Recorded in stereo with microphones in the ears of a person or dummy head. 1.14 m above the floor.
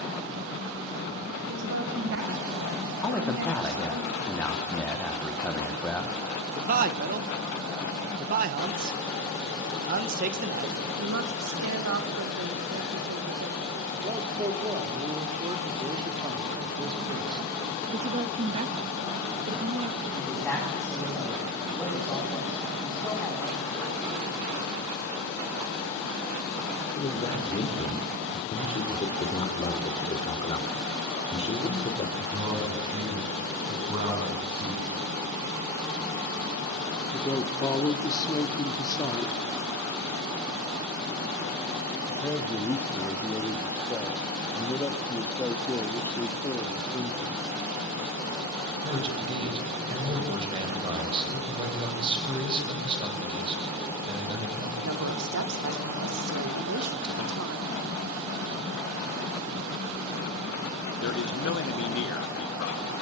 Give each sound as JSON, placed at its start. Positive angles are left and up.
{"t": 1.5, "sound": "a woman speaking", "side_deg": -65, "distance_m": 6.0}
{"t": 3.0, "sound": "a man speaking", "side_deg": 10, "distance_m": 1.7}
{"t": 6.5, "sound": "a man speaking", "side_deg": -45, "distance_m": 1.1}
{"t": 11.0, "sound": "a woman speaking", "side_deg": -65, "distance_m": 2.5}
{"t": 14.0, "sound": "a man speaking", "side_deg": -25, "distance_m": 2.5}
{"t": 17.9, "sound": "a woman speaking", "side_deg": -35, "distance_m": 1.3}
{"t": 20.1, "sound": "a man speaking", "side_deg": 5, "distance_m": 7.5}
{"t": 27.0, "sound": "a man speaking", "side_deg": 30, "distance_m": 3.0}
{"t": 32.2, "sound": "a man speaking", "side_deg": -20, "distance_m": 10.0}
{"t": 37.1, "sound": "a woman speaking", "side_deg": 20, "distance_m": 2.0}
{"t": 42.1, "sound": "a man speaking", "side_deg": 10, "distance_m": 1.7}
{"t": 48.8, "sound": "a man speaking", "side_deg": -30, "distance_m": 7.0}
{"t": 54.8, "sound": "a woman speaking", "side_deg": -75, "distance_m": 3.5}
{"t": 61.0, "sound": "a man speaking", "side_deg": 65, "distance_m": 2.0}